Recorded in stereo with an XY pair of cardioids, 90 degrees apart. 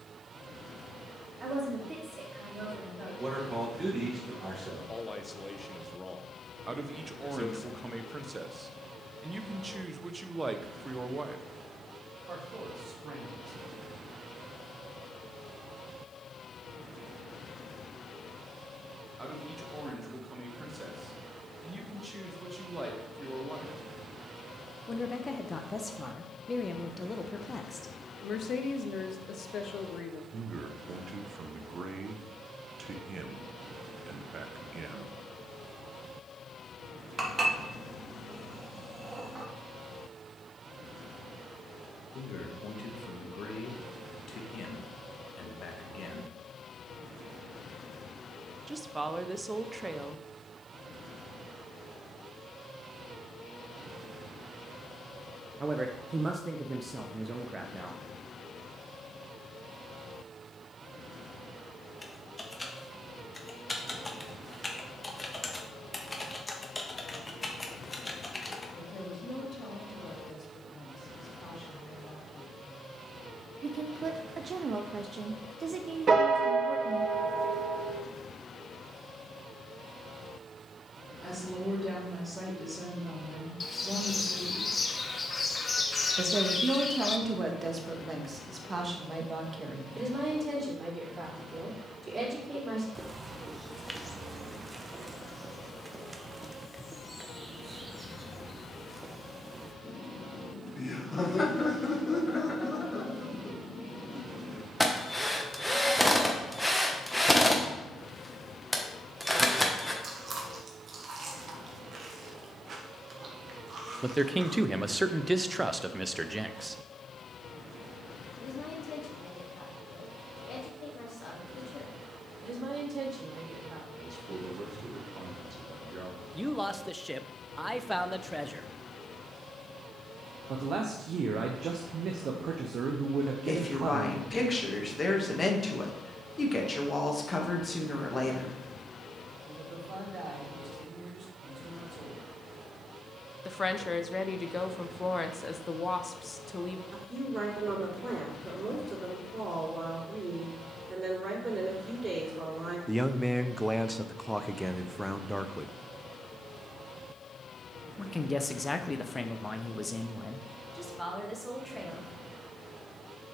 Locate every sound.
1.4 s a woman speaking: 35° right, 4 m
3.2 s a man speaking: 30° right, 2.5 m
4.9 s a man speaking: 25° left, 0.9 m
6.7 s a man speaking: 30° right, 0.8 m
12.2 s a man speaking: 60° right, 2.0 m
19.2 s a man speaking: 20° right, 1.9 m
24.9 s a woman speaking: 30° left, 0.8 m
28.2 s a woman speaking: 60° left, 0.8 m
30.3 s a man speaking: 55° right, 0.9 m
37.2 s dishes clattering: 40° right, 1.7 m
42.1 s a man speaking: 70° left, 1.4 m
48.7 s a woman speaking: 25° right, 0.6 m
55.6 s a man speaking: 30° right, 0.6 m
62.0 s typing on a keyboard: 20° left, 1.3 m
68.8 s a woman speaking: 45° left, 2.5 m
73.6 s a woman speaking: 50° right, 0.6 m
76.1 s a piano: 50° right, 0.8 m
81.2 s a woman speaking: 35° right, 3 m
83.6 s a bird: 30° left, 0.8 m
86.2 s a woman speaking: 40° right, 1.5 m
90.0 s a woman speaking: 40° right, 4 m
93.0 s a bird: 25° right, 0.9 m
99.8 s laughter: 25° left, 1.4 m
104.8 s a drill: straight ahead, 1.3 m
110.0 s chewing: 60° right, 1.4 m
114.0 s a man speaking: 20° right, 0.6 m
118.4 s a woman speaking: 60° left, 2 m
122.4 s a woman speaking: 60° right, 2 m
124.0 s a man speaking: 55° right, 1.5 m
126.3 s a man speaking: straight ahead, 0.5 m
130.5 s a man speaking: 65° right, 0.8 m
133.5 s a woman speaking: 30° left, 1.7 m
139.4 s a man speaking: 55° right, 4 m
143.4 s a woman speaking: 30° left, 0.8 m
146.9 s a woman speaking: 40° right, 4 m
152.9 s a man speaking: 5° right, 0.6 m
158.0 s a man speaking: 20° left, 0.8 m
160.7 s a woman speaking: 5° right, 2 m